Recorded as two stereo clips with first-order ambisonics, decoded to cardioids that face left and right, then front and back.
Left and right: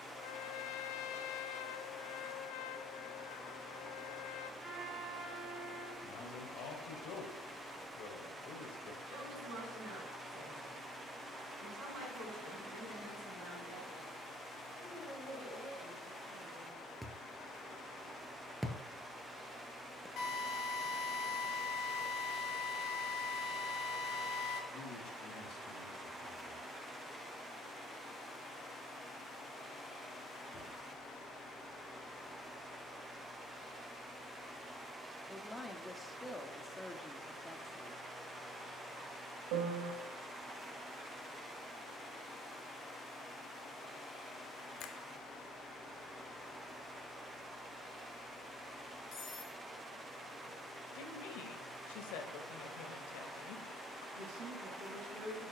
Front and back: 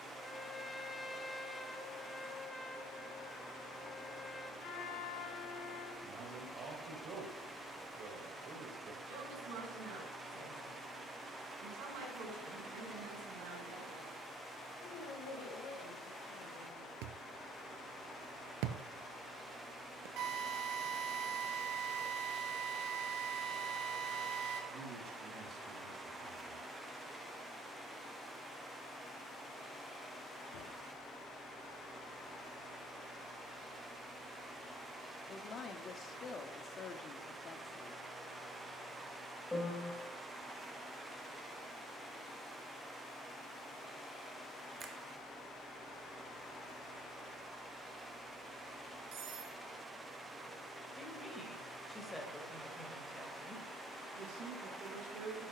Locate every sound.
0.1 s a trumpet: 85° left, 0.8 m
4.6 s a trumpet: 35° right, 4.5 m
6.0 s a man speaking: 125° left, 2.5 m
9.1 s a woman speaking: 150° right, 6.5 m
14.8 s a woman speaking: 5° left, 3 m
17.0 s a thud: straight behind, 1.2 m
20.2 s a drill: 140° left, 5 m
24.7 s a man speaking: 135° left, 4 m
30.5 s a thud: 5° left, 3 m
35.3 s a woman speaking: 10° left, 0.8 m
39.5 s a piano: 85° right, 2.0 m
44.8 s a finger snap: 120° left, 1.3 m
49.1 s cutlery clinking: 150° left, 3 m
51.0 s a woman speaking: 85° left, 2.5 m
54.1 s a man speaking: 140° right, 5 m